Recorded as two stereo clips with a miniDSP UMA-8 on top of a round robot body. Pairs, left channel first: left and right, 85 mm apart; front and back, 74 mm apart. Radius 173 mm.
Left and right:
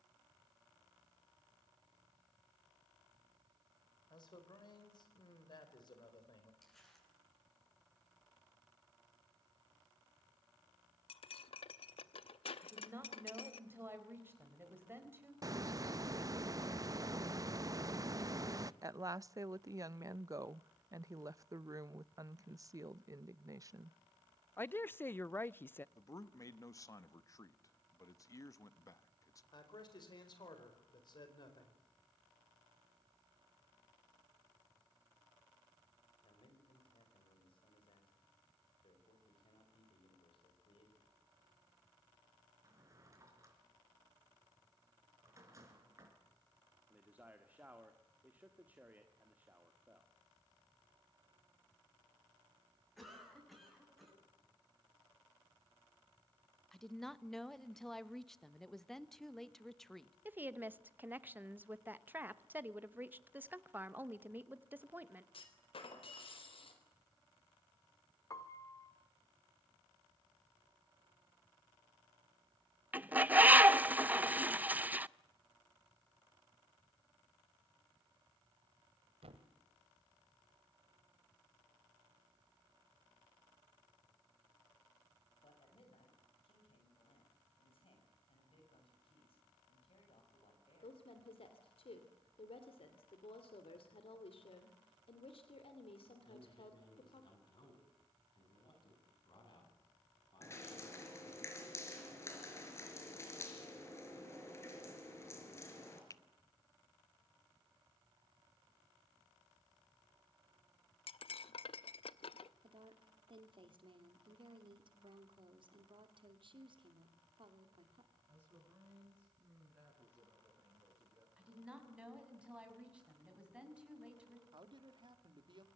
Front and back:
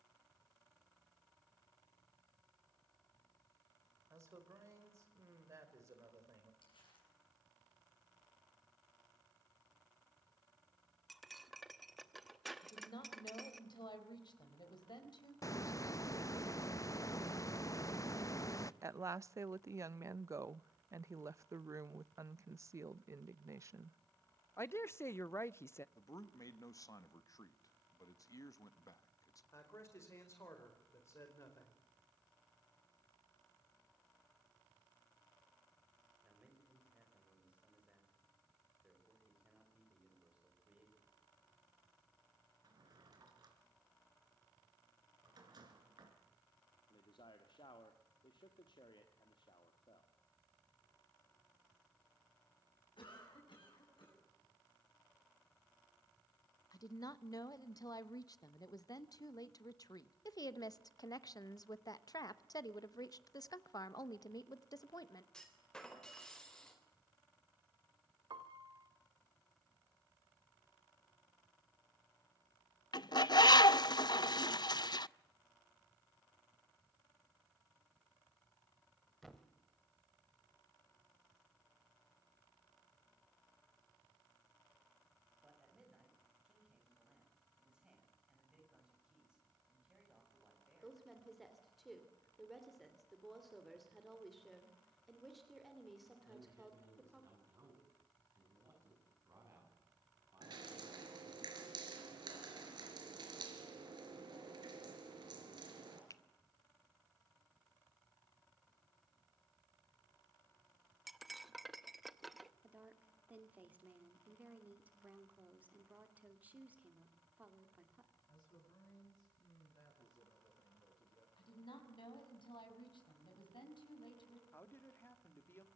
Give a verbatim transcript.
As for brains, mm, that is another thing. I did not know it until I reached them, and it was then too. At last they let the young man go, and he left the room with unconcealed indignation. I dare say you're right, he said. The brute made no sign of retreat, but its ears went back. Its... I pressed his hands harder, but said nothing. Magnificent happening in the sun event, therefore he cannot be the universal creator. When they desired a shower, they shook the chariot, and the shower fell. I did not know it until I reached them, and it was then too late to retreat. If he had missed connections with that trap, Teddy would have reached the skunk farm only to meet with disappointment. But at midnight, Jim came with a lamp in his hand and a big bunch of keys, and carried off the white bear. Both men possessed, too, the reticence the Borlsovers had always shown, and which their enemies sometimes called hypocrisy. And reluctant, brought out five. A dark, thin-faced man in very neat brown clothes and broad-toed shoes came up, followed by Puck. As for brains, mm, that is another thing altogether. I did not know it until I reached them, and it was then too late to... How did it happen to be a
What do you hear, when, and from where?
4.1 s a man speaking: 125° left, 4.5 m
6.6 s crumpling: 5° left, 8.5 m
11.1 s cutlery clinking: 90° left, 0.9 m
12.6 s a woman speaking: 25° right, 4 m
15.4 s a hiss: 45° right, 0.8 m
18.8 s a woman speaking: 135° right, 0.6 m
24.6 s a man speaking: 35° left, 0.6 m
25.9 s a man speaking: 40° left, 1.3 m
29.5 s a man speaking: 55° left, 5 m
36.2 s a man speaking: 105° left, 5 m
42.6 s a drawer: 145° right, 3.5 m
46.9 s a man speaking: 15° right, 1.7 m
53.0 s a cough: straight ahead, 9 m
56.7 s a woman speaking: 5° left, 1.5 m
60.2 s a woman speaking: 25° right, 1.2 m
65.3 s a clunk: 80° left, 4 m
68.3 s a piano: 145° left, 1.3 m
72.9 s a bird: 20° right, 0.6 m
79.2 s a thud: 85° right, 1.7 m
85.4 s a man speaking: 100° left, 7.5 m
90.8 s a woman speaking: 90° left, 2.5 m
96.3 s a man speaking: 125° left, 9 m
100.4 s dripping: 150° left, 5 m
106.1 s a finger snap: 40° left, 0.8 m
111.1 s cutlery clinking: 90° left, 0.8 m
112.6 s a woman speaking: 110° right, 2.5 m
118.3 s a man speaking: 20° right, 9.5 m
121.4 s a woman speaking: 10° right, 5.5 m
124.5 s a man speaking: 60° right, 2 m